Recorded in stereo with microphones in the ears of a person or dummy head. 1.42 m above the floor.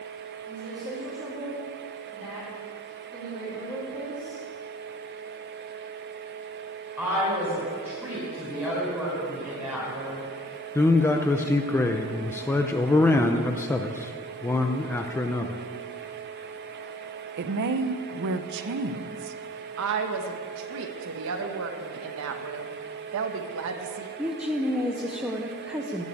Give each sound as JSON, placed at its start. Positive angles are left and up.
{"t": 0.5, "sound": "a woman speaking", "side_deg": -5, "distance_m": 4.5}
{"t": 7.0, "sound": "a woman speaking", "side_deg": -10, "distance_m": 5.0}
{"t": 10.8, "sound": "a man speaking", "side_deg": 10, "distance_m": 0.6}
{"t": 17.4, "sound": "a woman speaking", "side_deg": -60, "distance_m": 0.8}
{"t": 19.8, "sound": "a woman speaking", "side_deg": -75, "distance_m": 1.3}
{"t": 24.2, "sound": "a woman speaking", "side_deg": -5, "distance_m": 0.8}